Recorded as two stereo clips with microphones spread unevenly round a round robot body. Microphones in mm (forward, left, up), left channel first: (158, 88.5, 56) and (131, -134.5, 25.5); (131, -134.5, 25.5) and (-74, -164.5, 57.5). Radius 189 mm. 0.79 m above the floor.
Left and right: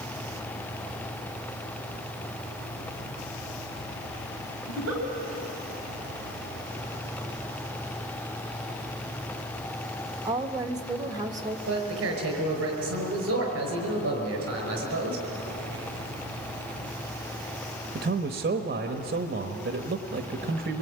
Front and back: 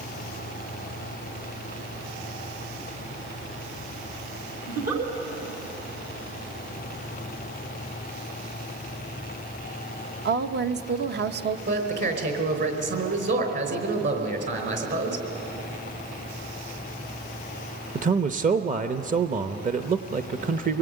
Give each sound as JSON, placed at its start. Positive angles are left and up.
{"t": 4.7, "sound": "a giggle", "azimuth_deg": -170, "distance_m": 5.0}
{"t": 10.2, "sound": "a woman speaking", "azimuth_deg": -155, "distance_m": 0.9}
{"t": 11.7, "sound": "a man speaking", "azimuth_deg": -135, "distance_m": 4.5}
{"t": 17.9, "sound": "a man speaking", "azimuth_deg": -120, "distance_m": 0.9}